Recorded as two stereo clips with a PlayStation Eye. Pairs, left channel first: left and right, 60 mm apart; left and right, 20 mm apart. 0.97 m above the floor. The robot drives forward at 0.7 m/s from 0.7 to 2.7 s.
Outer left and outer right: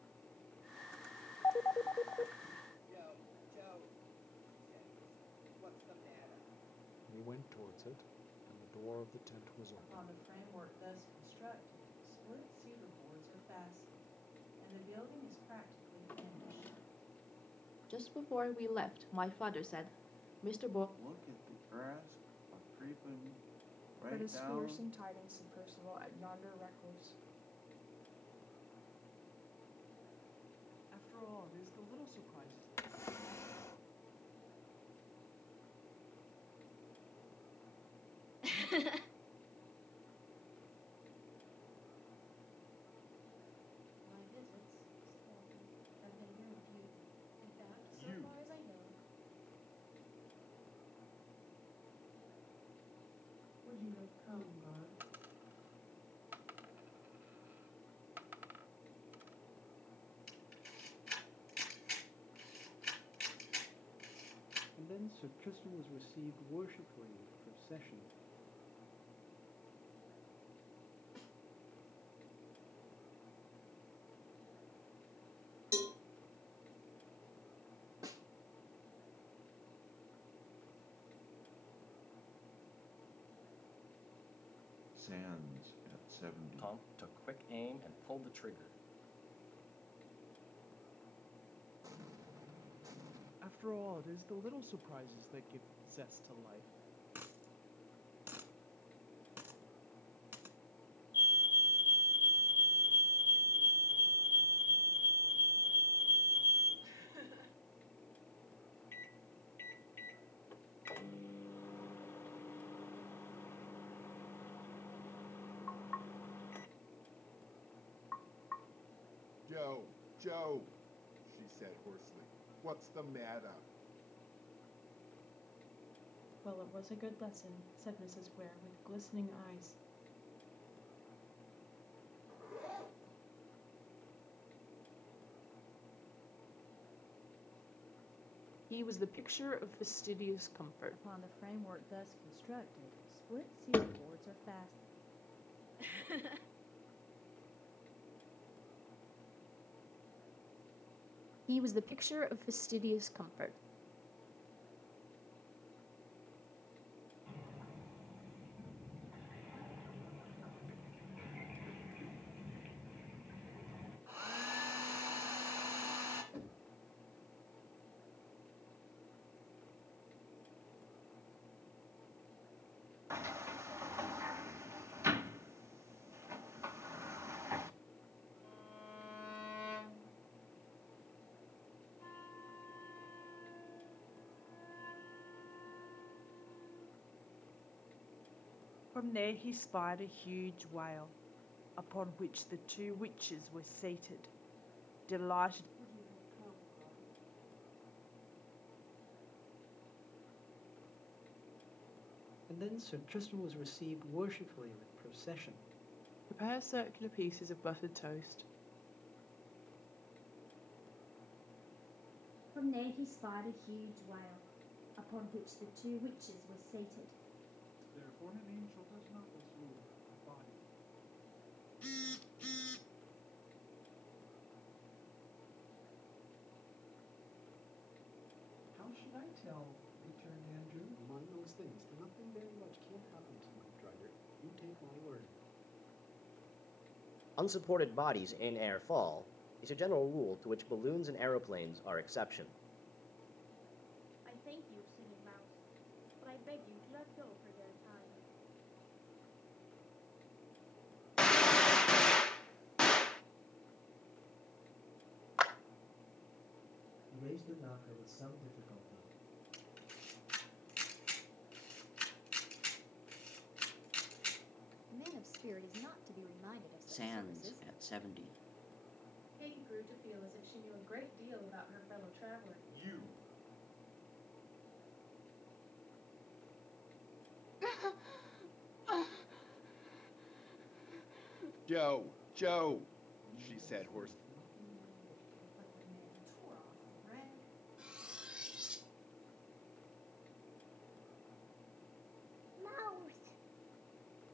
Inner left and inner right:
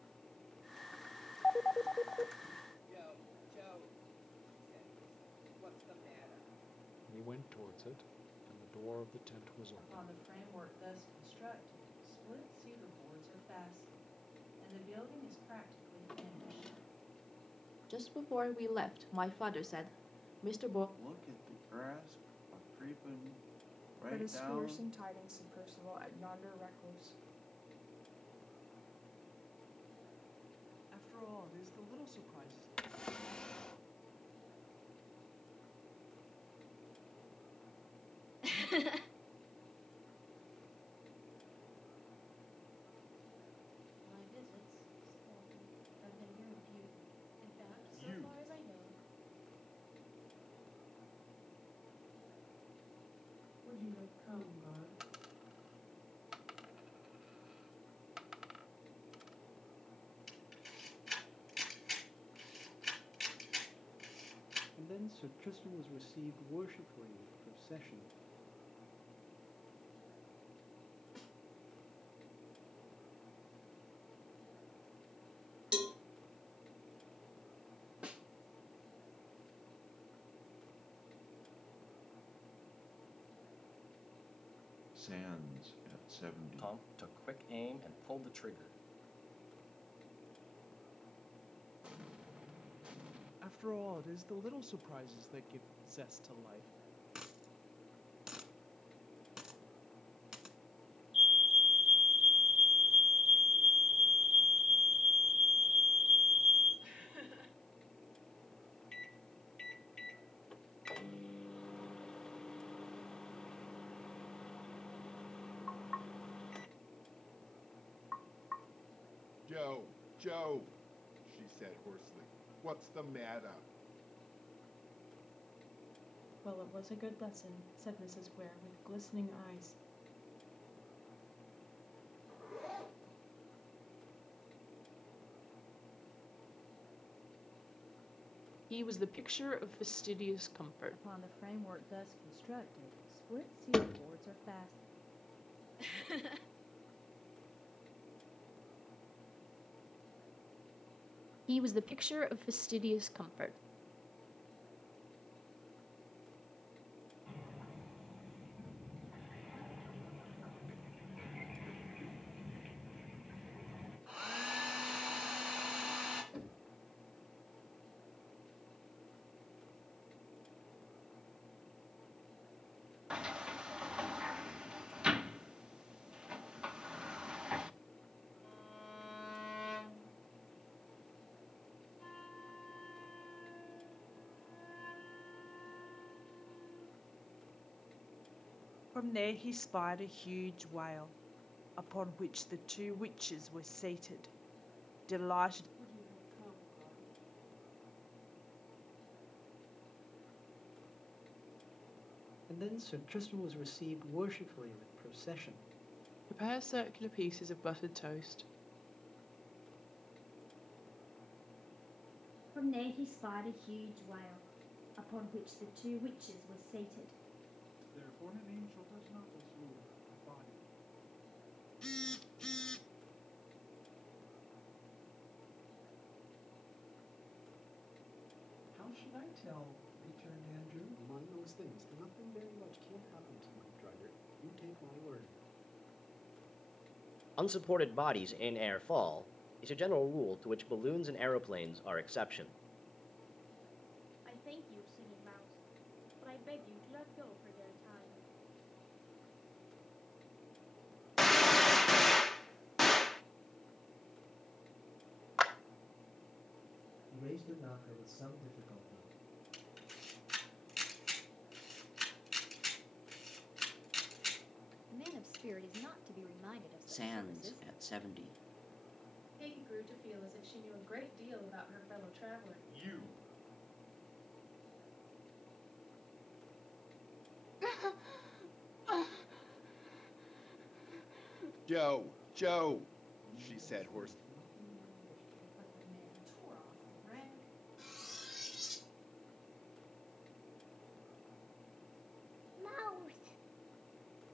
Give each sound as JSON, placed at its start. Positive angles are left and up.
{"t": 1.4, "sound": "a phone ringing", "side_deg": 65, "distance_m": 0.7}
{"t": 2.9, "sound": "a man speaking", "side_deg": -30, "distance_m": 5.5}
{"t": 7.1, "sound": "a man speaking", "side_deg": 60, "distance_m": 0.6}
{"t": 9.8, "sound": "a woman speaking", "side_deg": -40, "distance_m": 4.5}
{"t": 16.0, "sound": "a drawer", "side_deg": 30, "distance_m": 0.7}
{"t": 17.9, "sound": "a woman speaking", "side_deg": 15, "distance_m": 0.9}
{"t": 21.0, "sound": "a man speaking", "side_deg": -40, "distance_m": 1.8}
{"t": 24.1, "sound": "a woman speaking", "side_deg": -30, "distance_m": 1.5}
{"t": 30.9, "sound": "a woman speaking", "side_deg": 20, "distance_m": 1.8}
{"t": 32.8, "sound": "a drawer", "side_deg": 45, "distance_m": 0.5}
{"t": 38.4, "sound": "laughter", "side_deg": -10, "distance_m": 1.2}
{"t": 44.0, "sound": "a woman speaking", "side_deg": -25, "distance_m": 5.0}
{"t": 47.9, "sound": "a man speaking", "side_deg": 25, "distance_m": 2.0}
{"t": 53.6, "sound": "a woman speaking", "side_deg": -10, "distance_m": 3.0}
{"t": 55.0, "sound": "a dropped coin", "side_deg": -30, "distance_m": 0.5}
{"t": 60.3, "sound": "a camera shutter", "side_deg": 5, "distance_m": 5.0}
{"t": 64.8, "sound": "a man speaking", "side_deg": 25, "distance_m": 0.7}
{"t": 71.2, "sound": "a snare drum", "side_deg": -5, "distance_m": 3.5}
{"t": 75.7, "sound": "a cowbell", "side_deg": -50, "distance_m": 1.4}
{"t": 78.0, "sound": "a snare drum", "side_deg": -80, "distance_m": 1.3}
{"t": 85.0, "sound": "a man speaking", "side_deg": -40, "distance_m": 0.6}
{"t": 86.6, "sound": "a man speaking", "side_deg": 20, "distance_m": 1.0}
{"t": 91.8, "sound": "an explosion", "side_deg": -65, "distance_m": 1.1}
{"t": 93.4, "sound": "a woman speaking", "side_deg": -30, "distance_m": 0.6}
{"t": 97.2, "sound": "a dropped coin", "side_deg": -35, "distance_m": 1.0}
{"t": 101.1, "sound": "a fire alarm", "side_deg": -35, "distance_m": 6.5}
{"t": 106.8, "sound": "laughter", "side_deg": -75, "distance_m": 3.5}
{"t": 108.9, "sound": "a microwave", "side_deg": 35, "distance_m": 0.6}
{"t": 115.7, "sound": "knocking", "side_deg": 5, "distance_m": 1.1}
{"t": 119.5, "sound": "a man speaking", "side_deg": -55, "distance_m": 0.6}
{"t": 126.4, "sound": "a woman speaking", "side_deg": 0, "distance_m": 1.8}
{"t": 132.3, "sound": "a zipper", "side_deg": -20, "distance_m": 2.5}
{"t": 138.7, "sound": "a woman speaking", "side_deg": 45, "distance_m": 0.6}
{"t": 140.9, "sound": "a woman speaking", "side_deg": -5, "distance_m": 0.6}
{"t": 143.7, "sound": "a thud", "side_deg": 25, "distance_m": 0.7}
{"t": 145.8, "sound": "laughter", "side_deg": -30, "distance_m": 0.8}
{"t": 151.5, "sound": "a woman speaking", "side_deg": -50, "distance_m": 0.5}
{"t": 157.3, "sound": "breathing", "side_deg": -10, "distance_m": 6.5}
{"t": 164.1, "sound": "a hair dryer", "side_deg": -40, "distance_m": 2.5}
{"t": 166.3, "sound": "knocking", "side_deg": -30, "distance_m": 3.5}
{"t": 173.1, "sound": "a sliding door", "side_deg": -50, "distance_m": 0.5}
{"t": 178.4, "sound": "a violin", "side_deg": -25, "distance_m": 6.0}
{"t": 182.0, "sound": "a flute", "side_deg": 35, "distance_m": 0.8}
{"t": 188.9, "sound": "a woman speaking", "side_deg": 25, "distance_m": 0.5}
{"t": 195.8, "sound": "a woman speaking", "side_deg": -45, "distance_m": 5.0}
{"t": 202.5, "sound": "a man speaking", "side_deg": 0, "distance_m": 1.2}
{"t": 206.3, "sound": "a woman speaking", "side_deg": 40, "distance_m": 0.6}
{"t": 212.6, "sound": "a woman speaking", "side_deg": -60, "distance_m": 1.6}
{"t": 217.9, "sound": "a man speaking", "side_deg": -15, "distance_m": 1.6}
{"t": 221.8, "sound": "a phone buzzing", "side_deg": 20, "distance_m": 1.0}
{"t": 228.7, "sound": "a woman speaking", "side_deg": -20, "distance_m": 8.0}
{"t": 231.0, "sound": "a man speaking", "side_deg": -10, "distance_m": 1.7}
{"t": 237.4, "sound": "a man speaking", "side_deg": 60, "distance_m": 0.6}
{"t": 244.2, "sound": "a woman speaking", "side_deg": -25, "distance_m": 2.0}
{"t": 251.2, "sound": "a gunshot", "side_deg": 15, "distance_m": 0.7}
{"t": 255.4, "sound": "a clap", "side_deg": -10, "distance_m": 1.2}
{"t": 257.1, "sound": "a man speaking", "side_deg": -5, "distance_m": 6.5}
{"t": 259.5, "sound": "a camera shutter", "side_deg": 10, "distance_m": 4.5}
{"t": 264.9, "sound": "a woman speaking", "side_deg": -50, "distance_m": 1.0}
{"t": 266.9, "sound": "a man speaking", "side_deg": 15, "distance_m": 0.8}
{"t": 269.4, "sound": "a woman speaking", "side_deg": -30, "distance_m": 6.0}
{"t": 272.7, "sound": "a man speaking", "side_deg": -65, "distance_m": 2.5}
{"t": 277.6, "sound": "a gasp", "side_deg": 5, "distance_m": 0.6}
{"t": 281.7, "sound": "a man speaking", "side_deg": 15, "distance_m": 0.5}
{"t": 283.2, "sound": "a man speaking", "side_deg": -45, "distance_m": 6.0}
{"t": 285.6, "sound": "a woman speaking", "side_deg": -30, "distance_m": 6.0}
{"t": 287.8, "sound": "cutlery clinking", "side_deg": -15, "distance_m": 0.6}
{"t": 292.6, "sound": "a child speaking", "side_deg": -50, "distance_m": 0.5}